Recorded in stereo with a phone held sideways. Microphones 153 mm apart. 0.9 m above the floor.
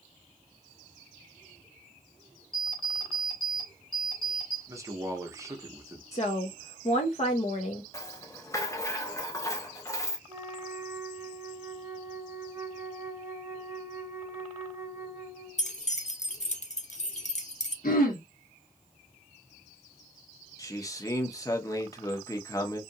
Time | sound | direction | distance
2.5 | an alarm clock | centre (ahead or behind) | 1.2 m
4.7 | a man speaking | 20° right (ahead or behind) | 0.7 m
6.1 | a woman speaking | 50° left (ahead or behind) | 0.7 m
7.9 | a rattle | 20° left (ahead or behind) | 0.7 m
10.3 | a flute | 15° right (ahead or behind) | 0.7 m
15.6 | keys jangling | 55° left (ahead or behind) | 0.6 m
17.8 | throat clearing | 85° left | 1.2 m
20.6 | a man speaking | 20° left (ahead or behind) | 0.9 m